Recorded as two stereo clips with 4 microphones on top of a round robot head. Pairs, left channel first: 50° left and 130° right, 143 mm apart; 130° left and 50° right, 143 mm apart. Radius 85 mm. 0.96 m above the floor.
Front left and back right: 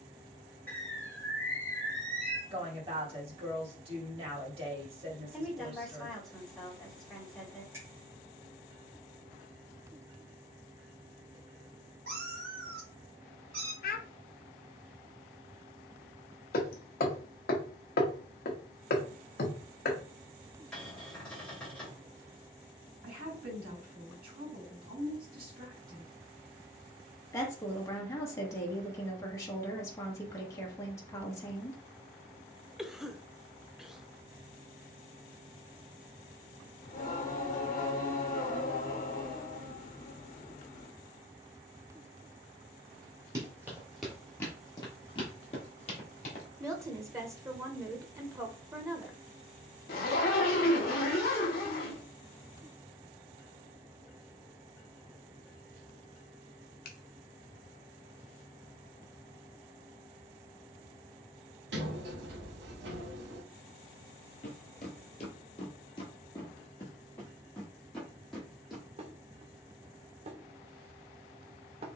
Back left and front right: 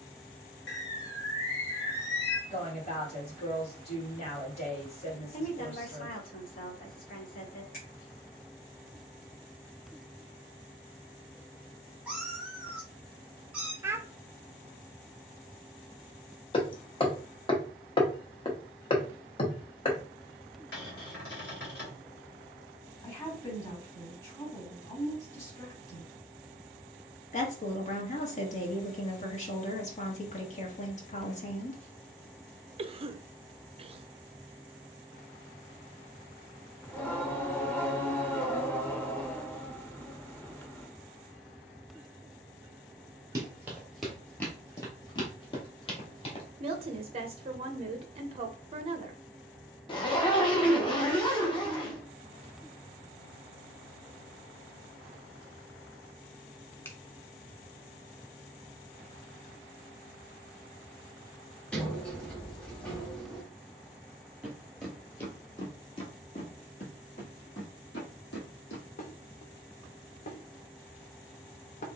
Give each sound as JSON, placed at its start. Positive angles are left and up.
{"t": 0.7, "sound": "a bird", "azimuth_deg": 125, "distance_m": 1.3}
{"t": 2.5, "sound": "a woman speaking", "azimuth_deg": 175, "distance_m": 2.0}
{"t": 5.3, "sound": "a woman speaking", "azimuth_deg": 135, "distance_m": 2.0}
{"t": 7.7, "sound": "a finger snap", "azimuth_deg": 155, "distance_m": 1.9}
{"t": 12.1, "sound": "a cat meowing", "azimuth_deg": -130, "distance_m": 1.2}
{"t": 13.8, "sound": "a child speaking", "azimuth_deg": 25, "distance_m": 0.6}
{"t": 16.5, "sound": "hammering", "azimuth_deg": 75, "distance_m": 0.8}
{"t": 20.7, "sound": "a cupboard door", "azimuth_deg": 135, "distance_m": 2.0}
{"t": 23.0, "sound": "a woman speaking", "azimuth_deg": -160, "distance_m": 2.5}
{"t": 27.3, "sound": "a woman speaking", "azimuth_deg": 115, "distance_m": 1.3}
{"t": 32.8, "sound": "a cough", "azimuth_deg": -45, "distance_m": 0.6}
{"t": 36.8, "sound": "singing", "azimuth_deg": 55, "distance_m": 1.0}
{"t": 43.4, "sound": "running footsteps", "azimuth_deg": -90, "distance_m": 1.0}
{"t": 46.6, "sound": "a woman speaking", "azimuth_deg": -70, "distance_m": 0.8}
{"t": 49.9, "sound": "a zipper", "azimuth_deg": 75, "distance_m": 0.9}
{"t": 56.9, "sound": "a finger snap", "azimuth_deg": 60, "distance_m": 0.7}
{"t": 61.7, "sound": "a sliding door", "azimuth_deg": -145, "distance_m": 0.9}
{"t": 64.4, "sound": "footsteps", "azimuth_deg": 35, "distance_m": 1.2}
{"t": 69.0, "sound": "dishes clattering", "azimuth_deg": 175, "distance_m": 0.6}